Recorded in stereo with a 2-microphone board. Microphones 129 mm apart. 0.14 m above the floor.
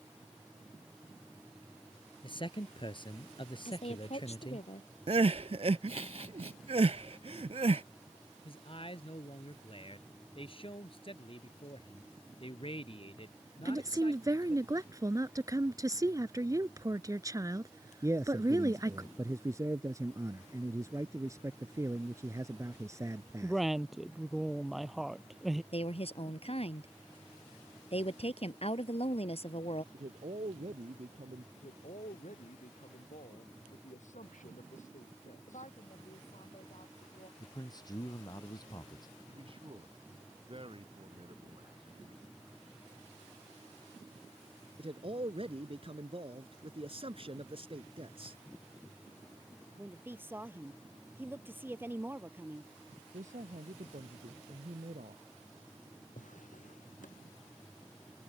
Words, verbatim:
The second person of the secular Trinity. The His eyes no longer glared. They shone steadily before him. They radiated. And it seemed very neglectful not to come to see after you, poor dear child. Yes, but really, I could... But his reserve does him honor, and it is right to respect the feeling which he has about his sad past. Granted, with all my heart. They were his own kind. They would take him out of the loneliness of the world. It had already become, it had already become born with the assumption of the state trust. The prince drew him out of his pocket. To be sure, very formidable. It had already become involved with the assumption of the state debts. When the thief saw him, he looked to see if any more were coming. They saw Henry the Benedict, and he made off.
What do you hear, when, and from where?
2.2 s a man speaking: 40° left (ahead or behind)
3.6 s a woman speaking: 55° left (ahead or behind)
5.1 s crying: 55° right (ahead or behind)
8.4 s a man speaking: 45° left (ahead or behind)
13.7 s a woman speaking: 25° right (ahead or behind)
18.0 s a man speaking: 25° right (ahead or behind)
23.4 s a woman speaking: centre (ahead or behind)
25.7 s a woman speaking: 50° left (ahead or behind)
29.9 s a man speaking: 65° right (ahead or behind)
31.6 s a man speaking: 75° left (ahead or behind)
35.5 s a woman speaking: 60° left (ahead or behind)
37.4 s a man speaking: 30° left (ahead or behind)
39.3 s a man speaking: 45° right (ahead or behind)
44.8 s a man speaking: 45° right (ahead or behind)
49.8 s a woman speaking: 15° right (ahead or behind)
53.1 s a woman speaking: 75° right (ahead or behind)
56.1 s a drawer: 85° left